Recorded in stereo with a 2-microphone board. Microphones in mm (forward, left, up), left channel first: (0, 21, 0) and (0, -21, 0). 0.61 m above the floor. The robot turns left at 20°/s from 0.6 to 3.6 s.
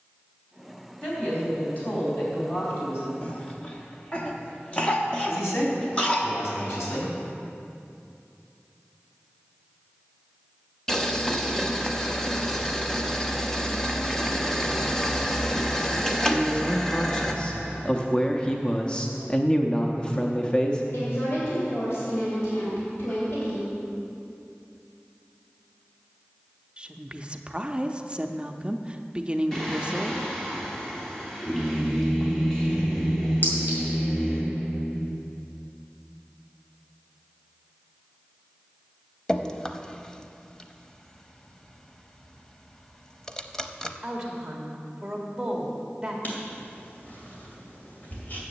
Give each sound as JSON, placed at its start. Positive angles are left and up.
{"t": 1.0, "sound": "a woman speaking", "azimuth_deg": 155, "distance_m": 4.0}
{"t": 3.2, "sound": "a cough", "side_deg": 25, "distance_m": 1.0}
{"t": 5.3, "sound": "a man speaking", "side_deg": 75, "distance_m": 3.5}
{"t": 10.9, "sound": "boiling", "side_deg": 10, "distance_m": 0.8}
{"t": 16.3, "sound": "a man speaking", "side_deg": 20, "distance_m": 0.7}
{"t": 20.9, "sound": "a woman speaking", "side_deg": 70, "distance_m": 2.5}
{"t": 26.8, "sound": "a woman speaking", "side_deg": -25, "distance_m": 0.6}
{"t": 29.5, "sound": "singing", "side_deg": 10, "distance_m": 1.7}
{"t": 33.4, "sound": "a clink", "side_deg": 45, "distance_m": 4.0}
{"t": 39.3, "sound": "dripping", "side_deg": 15, "distance_m": 0.5}
{"t": 44.0, "sound": "a woman speaking", "side_deg": -15, "distance_m": 2.0}
{"t": 46.2, "sound": "writing", "side_deg": 40, "distance_m": 2.5}